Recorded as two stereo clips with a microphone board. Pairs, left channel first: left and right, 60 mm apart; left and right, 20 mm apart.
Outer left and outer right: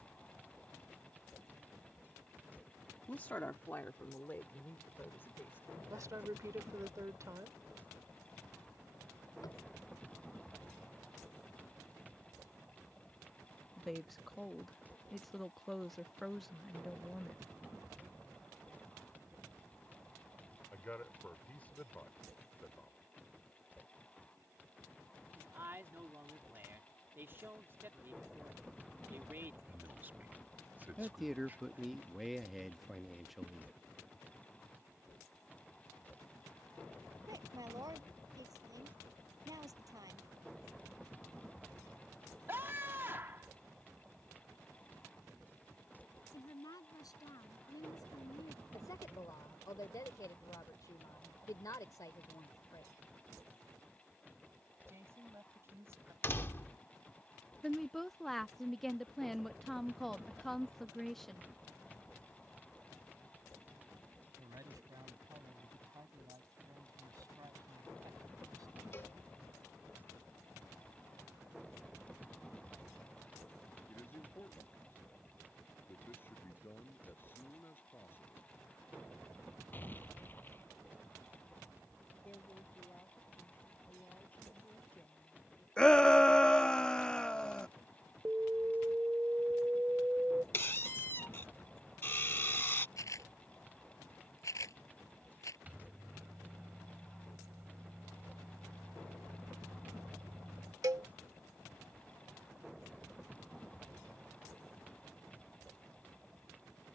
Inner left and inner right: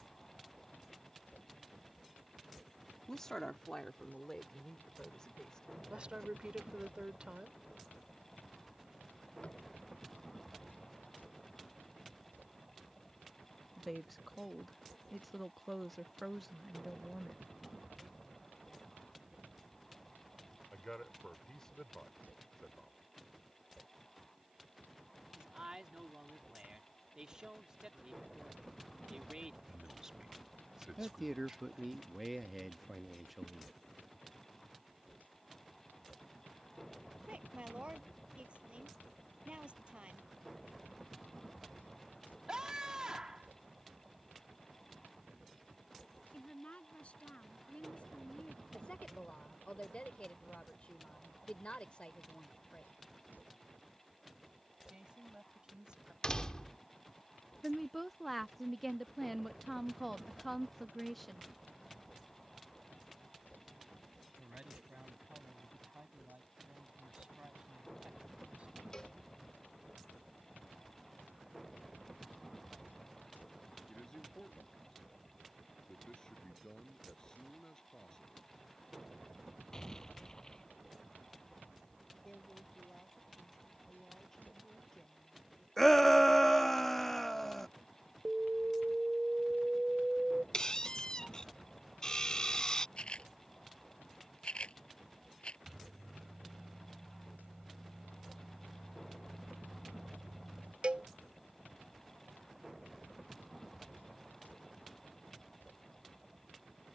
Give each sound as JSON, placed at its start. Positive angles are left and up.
{"t": 3.1, "sound": "a woman speaking", "side_deg": 25}
{"t": 5.9, "sound": "a woman speaking", "side_deg": -60}
{"t": 9.4, "sound": "tapping", "side_deg": 80}
{"t": 13.8, "sound": "a woman speaking", "side_deg": 0}
{"t": 20.7, "sound": "a man speaking", "side_deg": 25}
{"t": 25.4, "sound": "a man speaking", "side_deg": -40}
{"t": 29.7, "sound": "a man speaking", "side_deg": -30}
{"t": 31.0, "sound": "a man speaking", "side_deg": -5}
{"t": 33.4, "sound": "a whoosh", "side_deg": -30}
{"t": 37.2, "sound": "a woman speaking", "side_deg": -70}
{"t": 42.5, "sound": "a scream", "side_deg": -40}
{"t": 46.3, "sound": "a woman speaking", "side_deg": 85}
{"t": 48.7, "sound": "a woman speaking", "side_deg": 75}
{"t": 54.9, "sound": "a woman speaking", "side_deg": -45}
{"t": 56.2, "sound": "a door slam", "side_deg": 40}
{"t": 57.6, "sound": "a woman speaking", "side_deg": 5}
{"t": 64.4, "sound": "a man speaking", "side_deg": -80}
{"t": 68.9, "sound": "a cowbell", "side_deg": 40}
{"t": 73.9, "sound": "a man speaking", "side_deg": 35}
{"t": 79.7, "sound": "an explosion", "side_deg": 30}
{"t": 82.2, "sound": "a woman speaking", "side_deg": 25}
{"t": 85.8, "sound": "a shout", "side_deg": 15}
{"t": 88.2, "sound": "an alarm", "side_deg": -30}
{"t": 90.5, "sound": "a squeak", "side_deg": 40}
{"t": 93.0, "sound": "a camera shutter", "side_deg": 60}
{"t": 95.7, "sound": "a microwave", "side_deg": -25}
{"t": 100.8, "sound": "a cowbell", "side_deg": -65}